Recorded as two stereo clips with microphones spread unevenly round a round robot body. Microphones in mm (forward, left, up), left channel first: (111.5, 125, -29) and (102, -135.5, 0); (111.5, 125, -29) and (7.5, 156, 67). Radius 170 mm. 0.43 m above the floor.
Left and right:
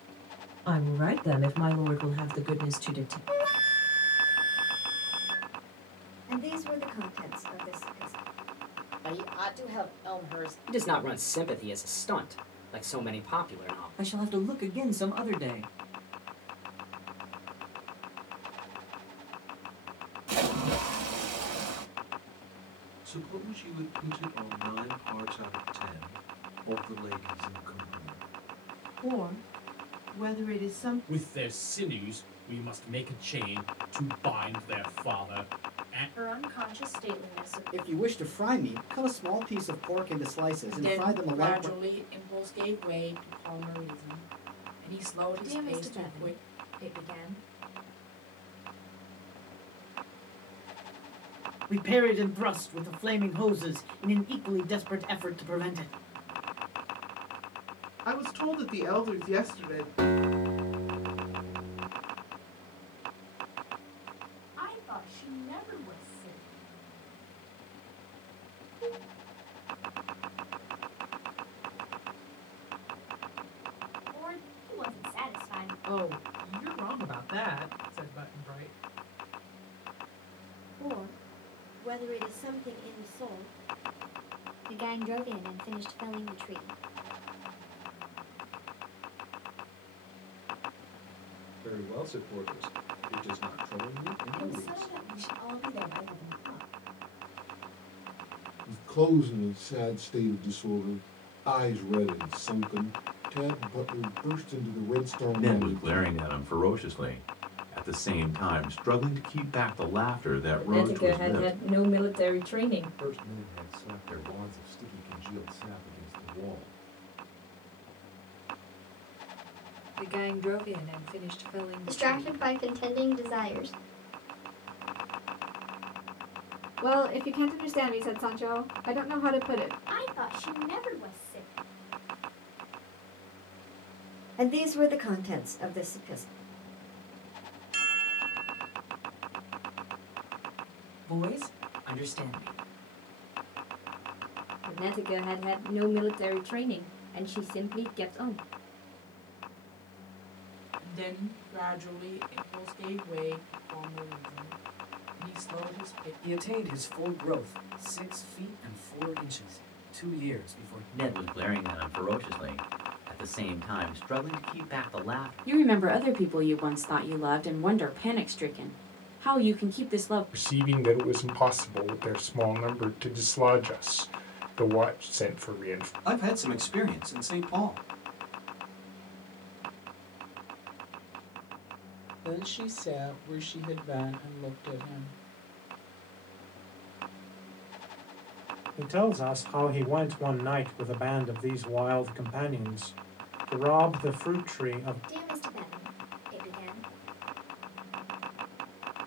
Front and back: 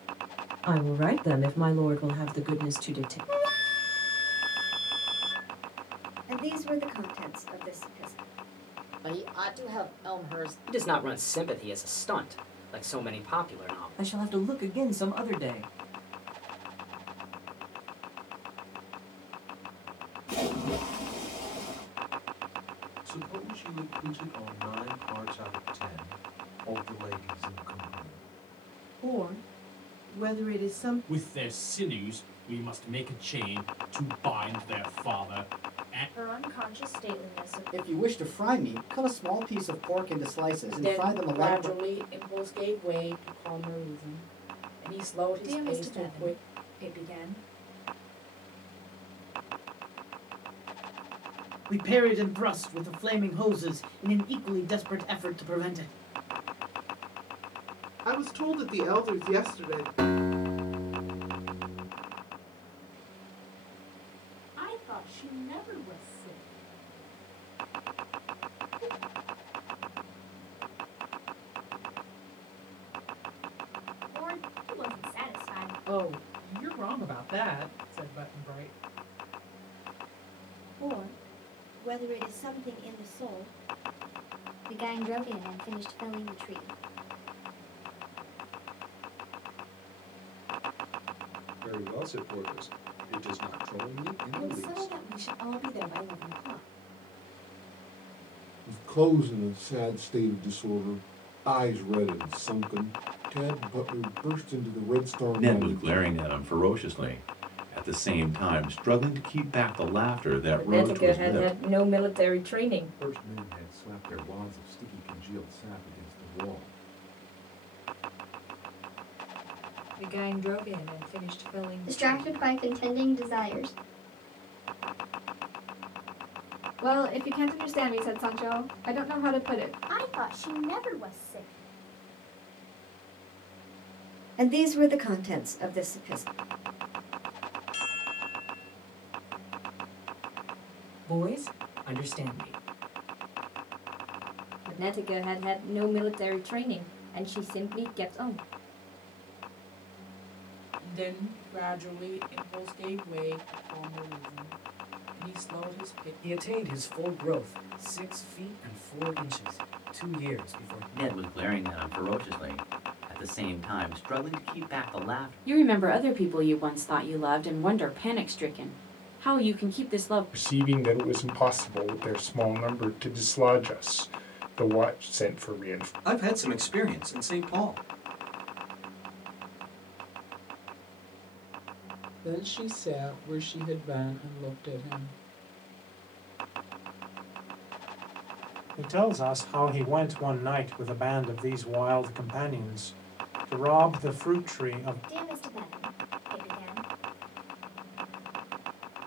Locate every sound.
0.7 s a woman speaking: 165° right, 1.8 m; by 3.2 s 20° left, 1.4 m
3.3 s a flute: straight ahead, 1.1 m
6.3 s a woman speaking: 155° left, 1.1 m
9.0 s a woman speaking: 60° left, 1.0 m
10.7 s a man speaking: 20° left, 0.9 m
14.0 s a man speaking: 20° right, 0.8 m
20.3 s a splash: 70° right, 0.5 m
23.1 s a man speaking: 110° right, 1.9 m
29.0 s a woman speaking: straight behind, 1.9 m
31.1 s a man speaking: 120° right, 1.2 m
36.1 s a woman speaking: 100° right, 1.1 m
37.7 s a man speaking: 65° right, 0.7 m
40.7 s a woman speaking: 115° right, 1.6 m
45.4 s a woman speaking: 160° right, 0.7 m
51.7 s a man speaking: straight ahead, 0.7 m
58.0 s a woman speaking: 95° left, 1.4 m
60.0 s a guitar: 150° right, 1.7 m
64.6 s a woman speaking: 175° right, 1.9 m
68.8 s a cowbell: 170° right, 1.8 m
74.1 s a woman speaking: 170° right, 2.0 m
75.9 s a woman speaking: 170° right, 0.8 m
80.8 s a woman speaking: 150° right, 0.7 m
84.7 s a woman speaking: 25° right, 1.0 m
91.6 s a man speaking: straight behind, 0.8 m
94.3 s a woman speaking: 150° left, 1.6 m
98.7 s a man speaking: 105° left, 1.1 m
105.3 s a man speaking: 120° left, 0.8 m
110.6 s a woman speaking: 150° left, 1.0 m
113.0 s a man speaking: 25° right, 1.1 m
120.0 s a woman speaking: 10° left, 1.4 m
121.9 s a woman speaking: 170° right, 1.8 m
126.8 s a woman speaking: 160° right, 1.3 m
129.9 s a woman speaking: 55° left, 1.0 m
134.4 s a woman speaking: straight behind, 0.7 m
137.7 s a chime: 30° right, 0.6 m
141.1 s a woman speaking: 135° right, 1.8 m
144.7 s a woman speaking: 85° left, 1.3 m
150.8 s a woman speaking: 165° left, 1.1 m
156.2 s a man speaking: 150° right, 1.7 m
160.9 s a man speaking: 15° left, 1.3 m
165.5 s a woman speaking: 10° right, 0.9 m
170.3 s a man speaking: 5° right, 1.2 m
176.1 s a man speaking: 165° right, 1.4 m
182.2 s a woman speaking: 55° left, 1.0 m
188.8 s a man speaking: 5° right, 1.0 m
195.1 s a woman speaking: 50° right, 1.1 m